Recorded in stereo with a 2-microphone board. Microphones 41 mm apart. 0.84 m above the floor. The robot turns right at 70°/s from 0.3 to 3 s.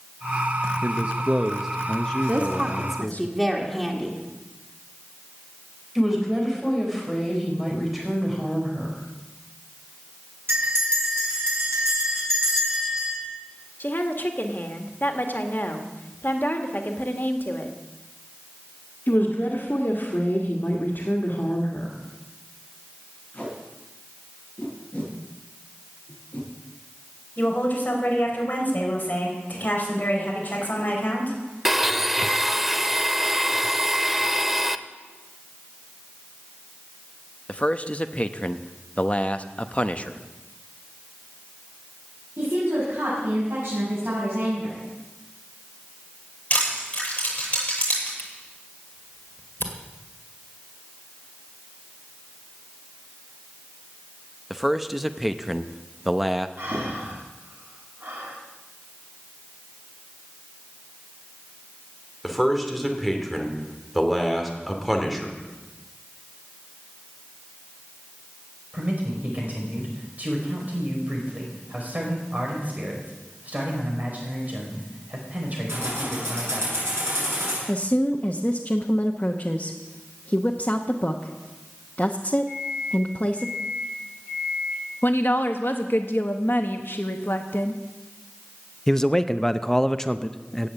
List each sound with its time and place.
0.8 s a man speaking: 60° right, 0.7 m; by 3.3 s 90° left, 0.7 m
2.3 s a woman speaking: 60° right, 1.6 m; by 4.2 s 10° right, 1.6 m
6.0 s a woman speaking: 5° right (ahead or behind), 4.5 m
10.5 s a bell: 80° right, 7 m
13.8 s a woman speaking: 50° left (ahead or behind), 1.6 m
19.1 s a woman speaking: 60° left (ahead or behind), 1.7 m
23.3 s tape being pulled: 35° left (ahead or behind), 8 m
27.4 s a woman speaking: 40° left (ahead or behind), 4.5 m
31.6 s a blender: 5° right (ahead or behind), 0.6 m
37.5 s a man speaking: 30° left (ahead or behind), 0.8 m
42.4 s a woman speaking: 80° right, 5.5 m
46.5 s crushing: 30° left (ahead or behind), 10 m
48.2 s a camera shutter: 70° left (ahead or behind), 2.0 m
54.5 s a man speaking: 5° right (ahead or behind), 0.7 m
56.6 s breathing: 70° right (ahead or behind), 2.5 m
62.2 s a man speaking: centre (ahead or behind), 2 m
68.7 s a man speaking: 40° right (ahead or behind), 4.5 m
75.7 s keys jangling: 85° right, 7.5 m
77.7 s a woman speaking: 40° left (ahead or behind), 0.9 m
82.5 s a microwave: 75° right (ahead or behind), 6 m
85.0 s a woman speaking: 55° left (ahead or behind), 0.9 m
88.9 s a man speaking: 10° left (ahead or behind), 0.6 m